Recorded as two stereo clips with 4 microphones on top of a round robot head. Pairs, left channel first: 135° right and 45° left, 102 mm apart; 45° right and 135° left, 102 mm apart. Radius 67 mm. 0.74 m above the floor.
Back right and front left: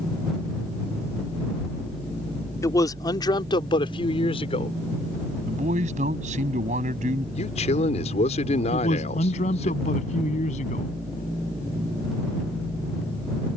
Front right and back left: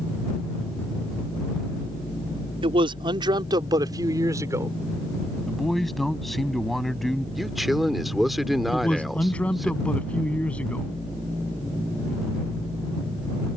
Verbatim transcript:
It was undreamt of but a few years ago. The boys don't seem to want to do... You chillin' is wusser than night owls. It was undreamt of but a few years ago.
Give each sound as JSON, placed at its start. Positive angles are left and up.
{"t": 2.6, "sound": "a man speaking", "azimuth_deg": 165}
{"t": 5.5, "sound": "a man speaking", "azimuth_deg": 45}
{"t": 7.3, "sound": "a man speaking", "azimuth_deg": -135}
{"t": 8.7, "sound": "a man speaking", "azimuth_deg": -125}